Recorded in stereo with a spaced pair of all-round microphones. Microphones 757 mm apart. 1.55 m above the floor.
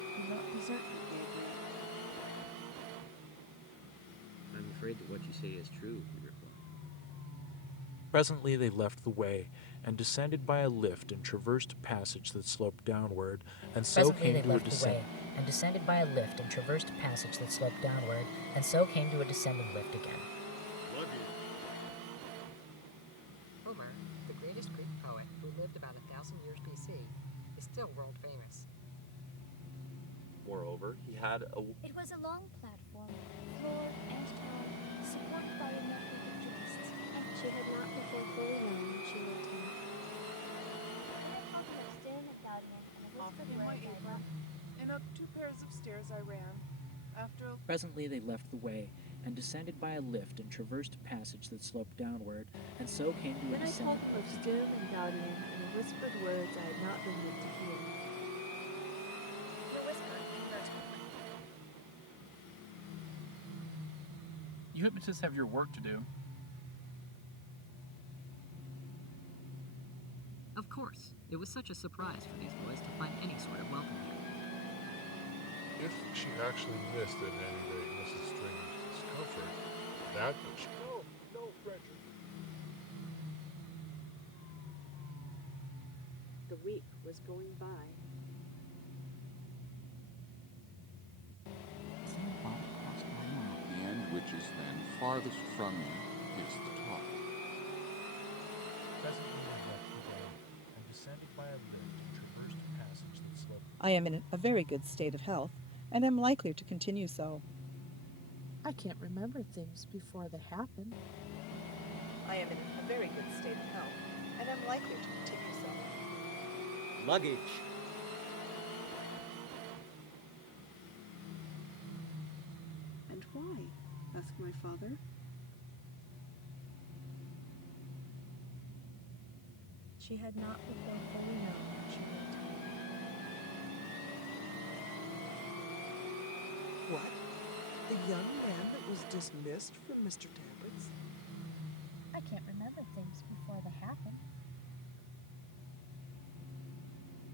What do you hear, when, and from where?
0.1 s a woman speaking: 35° right (ahead or behind)
4.5 s a man speaking: 10° left (ahead or behind)
8.1 s a man speaking: 75° left (ahead or behind)
13.9 s a man speaking: 65° left (ahead or behind)
20.9 s a man speaking: 85° right
23.6 s a man speaking: 20° right (ahead or behind)
30.4 s a man speaking: 75° right (ahead or behind)
31.8 s a woman speaking: 45° left (ahead or behind)
37.4 s a woman speaking: 75° left (ahead or behind)
41.2 s a woman speaking: 90° right
43.2 s a woman speaking: 65° right (ahead or behind)
47.7 s a man speaking: 10° right (ahead or behind)
53.5 s a woman speaking: 75° right (ahead or behind)
59.7 s a woman speaking: 55° right (ahead or behind)
64.7 s a man speaking: 35° right (ahead or behind)
70.5 s a man speaking: 20° left (ahead or behind)
75.8 s a man speaking: 70° right (ahead or behind)
80.8 s a man speaking: 90° right
86.5 s a woman speaking: 85° right
92.0 s a man speaking: 25° left (ahead or behind)
93.7 s a man speaking: 5° right (ahead or behind)
99.0 s a man speaking: 40° right (ahead or behind)
103.8 s a woman speaking: 10° right (ahead or behind)
108.6 s a woman speaking: 5° right (ahead or behind)
112.2 s a woman speaking: 45° left (ahead or behind)
117.0 s a man speaking: 80° right
123.1 s a woman speaking: 20° left (ahead or behind)
130.0 s a woman speaking: 45° right (ahead or behind)
136.9 s a woman speaking: 85° left
142.1 s a woman speaking: 45° right (ahead or behind)